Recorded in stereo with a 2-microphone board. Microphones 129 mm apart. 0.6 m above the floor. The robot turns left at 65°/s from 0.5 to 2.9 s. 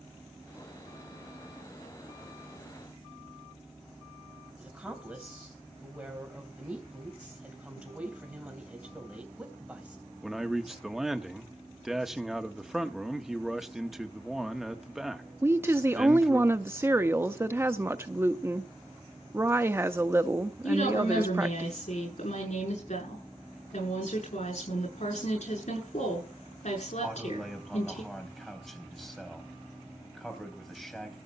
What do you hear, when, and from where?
4.6 s a woman speaking: 10° right (ahead or behind), 3.5 m
10.2 s a man speaking: 5° right (ahead or behind), 1.0 m
15.4 s a woman speaking: 20° right (ahead or behind), 0.7 m
20.6 s a woman speaking: 65° left (ahead or behind), 7.5 m
27.0 s a man speaking: centre (ahead or behind), 3.5 m